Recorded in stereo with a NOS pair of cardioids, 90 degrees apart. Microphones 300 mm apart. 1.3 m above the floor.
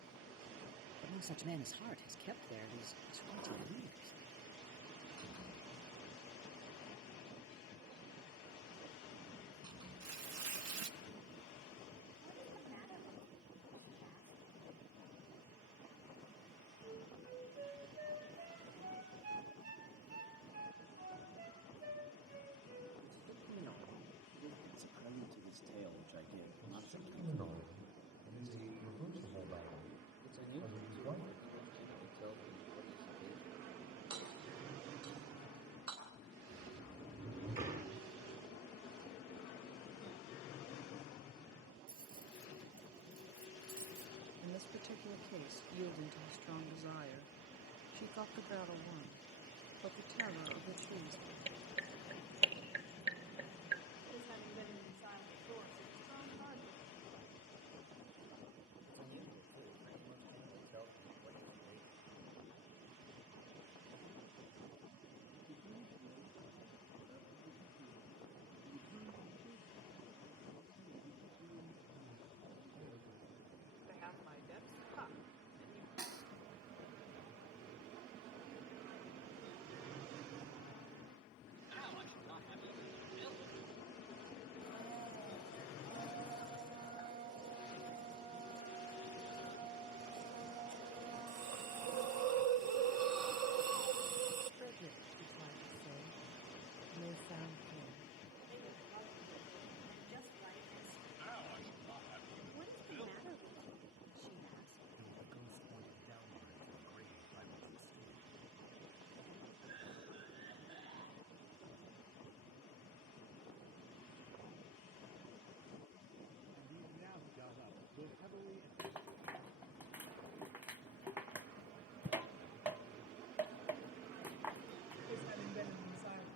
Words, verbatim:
But no such man as Hart has kept there these twenty years. In this particular case, yielding to a strong desire, she thought the battle won, but the terror of the trees. Is having living inside the source of strong logic. It's unusual, too, for anyone to tell them what is made. I have my depths cut. How I should not have you built. Frederick, she tried to say, no sound came. Just like this. How I should not have you built. What is the matter with you? She asked. The ghost pointed downward to the grave I was asleep. And these now got up, both heavily and his having been in the silent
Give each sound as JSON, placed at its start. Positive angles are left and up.
{"t": 1.0, "sound": "a man speaking", "azimuth_deg": -30, "distance_m": 0.5}
{"t": 3.3, "sound": "writing", "azimuth_deg": -60, "distance_m": 2.5}
{"t": 5.2, "sound": "a door slam", "azimuth_deg": -55, "distance_m": 9.0}
{"t": 10.0, "sound": "tearing paper", "azimuth_deg": -60, "distance_m": 1.1}
{"t": 12.2, "sound": "a woman speaking", "azimuth_deg": -65, "distance_m": 9.5}
{"t": 16.8, "sound": "a flute", "azimuth_deg": -35, "distance_m": 6.5}
{"t": 23.0, "sound": "a man speaking", "azimuth_deg": -60, "distance_m": 2.0}
{"t": 24.6, "sound": "a man speaking", "azimuth_deg": -70, "distance_m": 1.5}
{"t": 26.6, "sound": "a man speaking", "azimuth_deg": -50, "distance_m": 6.0}
{"t": 30.2, "sound": "a man speaking", "azimuth_deg": -35, "distance_m": 1.1}
{"t": 34.1, "sound": "hammering", "azimuth_deg": -50, "distance_m": 9.0}
{"t": 36.5, "sound": "a sliding door", "azimuth_deg": -30, "distance_m": 2.5}
{"t": 41.9, "sound": "keys jangling", "azimuth_deg": -30, "distance_m": 0.9}
{"t": 44.4, "sound": "a woman speaking", "azimuth_deg": -50, "distance_m": 0.8}
{"t": 50.2, "sound": "dripping", "azimuth_deg": -20, "distance_m": 1.2}
{"t": 54.1, "sound": "a woman speaking", "azimuth_deg": -45, "distance_m": 3.5}
{"t": 58.9, "sound": "a man speaking", "azimuth_deg": -55, "distance_m": 5.0}
{"t": 65.5, "sound": "a man speaking", "azimuth_deg": -30, "distance_m": 2.5}
{"t": 71.9, "sound": "a man speaking", "azimuth_deg": -45, "distance_m": 7.5}
{"t": 73.9, "sound": "a woman speaking", "azimuth_deg": -55, "distance_m": 5.0}
{"t": 76.0, "sound": "a snare drum", "azimuth_deg": -35, "distance_m": 3.0}
{"t": 81.7, "sound": "a man speaking", "azimuth_deg": -60, "distance_m": 3.0}
{"t": 84.6, "sound": "a blender", "azimuth_deg": -40, "distance_m": 4.5}
{"t": 91.3, "sound": "a hiss", "azimuth_deg": -60, "distance_m": 0.8}
{"t": 94.6, "sound": "a woman speaking", "azimuth_deg": -5, "distance_m": 0.6}
{"t": 98.5, "sound": "a woman speaking", "azimuth_deg": -40, "distance_m": 5.0}
{"t": 101.2, "sound": "a man speaking", "azimuth_deg": -70, "distance_m": 5.5}
{"t": 102.5, "sound": "a woman speaking", "azimuth_deg": -50, "distance_m": 1.1}
{"t": 105.0, "sound": "a man speaking", "azimuth_deg": -45, "distance_m": 3.5}
{"t": 109.6, "sound": "a cough", "azimuth_deg": -45, "distance_m": 7.0}
{"t": 116.5, "sound": "a man speaking", "azimuth_deg": -30, "distance_m": 0.5}
{"t": 118.8, "sound": "a rattle", "azimuth_deg": -5, "distance_m": 0.9}
{"t": 125.1, "sound": "a woman speaking", "azimuth_deg": -35, "distance_m": 7.5}